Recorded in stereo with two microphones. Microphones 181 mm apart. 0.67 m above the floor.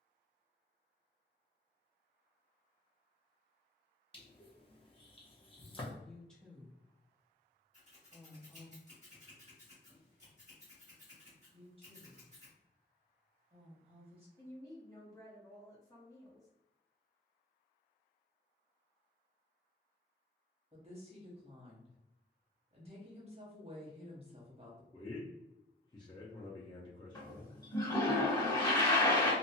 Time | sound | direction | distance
4.1 | crushing | 30° left (ahead or behind) | 0.7 m
6.0 | a woman speaking | 5° left (ahead or behind) | 0.6 m
7.7 | scissors | 40° right (ahead or behind) | 1.3 m
11.5 | a woman speaking | 30° right (ahead or behind) | 0.8 m
14.4 | a woman speaking | 20° left (ahead or behind) | 0.8 m
20.7 | a woman speaking | 35° right (ahead or behind) | 1.0 m
24.9 | a man speaking | 25° left (ahead or behind) | 0.6 m
27.1 | a toilet flushing | 20° left (ahead or behind) | 0.7 m